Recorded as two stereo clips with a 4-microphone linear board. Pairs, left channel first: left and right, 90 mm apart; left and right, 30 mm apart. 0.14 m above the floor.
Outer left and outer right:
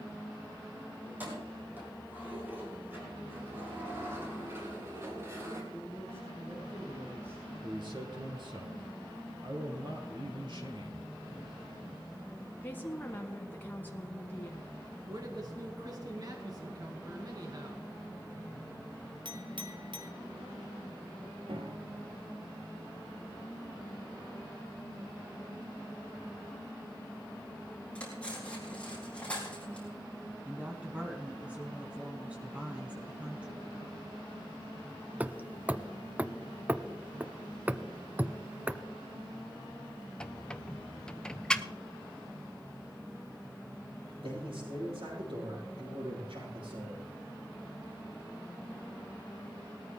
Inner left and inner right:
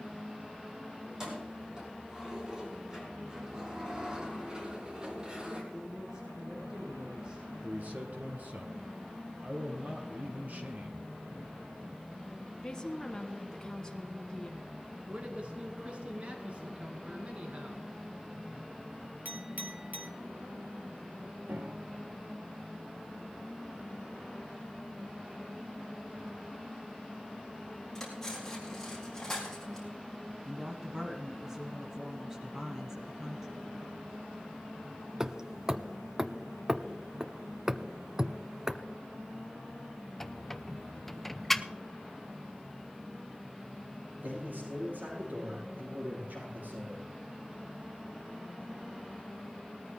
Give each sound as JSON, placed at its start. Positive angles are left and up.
{"t": 1.1, "sound": "keys jangling", "side_deg": -20, "distance_m": 5.5}
{"t": 5.7, "sound": "a man speaking", "side_deg": -25, "distance_m": 5.5}
{"t": 7.6, "sound": "a man speaking", "side_deg": -60, "distance_m": 2.5}
{"t": 12.6, "sound": "a woman speaking", "side_deg": 20, "distance_m": 1.1}
{"t": 15.1, "sound": "a man speaking", "side_deg": -45, "distance_m": 2.5}
{"t": 19.2, "sound": "a clink", "side_deg": -60, "distance_m": 2.0}
{"t": 21.5, "sound": "a piano", "side_deg": -70, "distance_m": 1.2}
{"t": 27.9, "sound": "cutlery clinking", "side_deg": 15, "distance_m": 4.5}
{"t": 30.4, "sound": "a woman speaking", "side_deg": -15, "distance_m": 1.4}
{"t": 35.2, "sound": "hammering", "side_deg": -20, "distance_m": 0.5}
{"t": 40.2, "sound": "a squeak", "side_deg": 10, "distance_m": 0.6}
{"t": 44.2, "sound": "a man speaking", "side_deg": -75, "distance_m": 5.5}